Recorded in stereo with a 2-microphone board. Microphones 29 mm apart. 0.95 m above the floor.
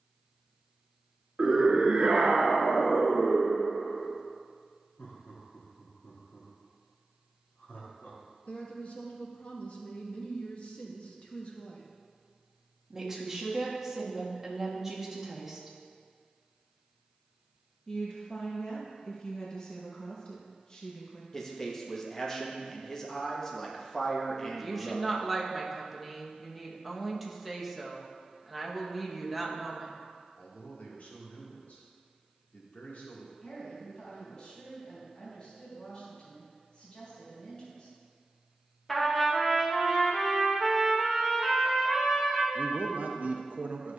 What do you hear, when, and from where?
1.4 s a scream: 30° right (ahead or behind), 1.8 m; by 3.6 s 35° right (ahead or behind), 2 m
5.0 s laughter: 70° left (ahead or behind), 2.5 m
8.5 s a woman speaking: 45° left (ahead or behind), 1.2 m
12.9 s a woman speaking: 10° right (ahead or behind), 1.7 m
17.9 s a woman speaking: 30° left (ahead or behind), 1.0 m
21.3 s a man speaking: 20° left (ahead or behind), 1.2 m
24.5 s a woman speaking: centre (ahead or behind), 1.0 m
30.4 s a man speaking: 65° left (ahead or behind), 1.9 m
33.4 s a woman speaking: 35° left (ahead or behind), 2.5 m
38.9 s a trumpet: 5° left (ahead or behind), 1.1 m
42.5 s a man speaking: 75° right (ahead or behind), 0.8 m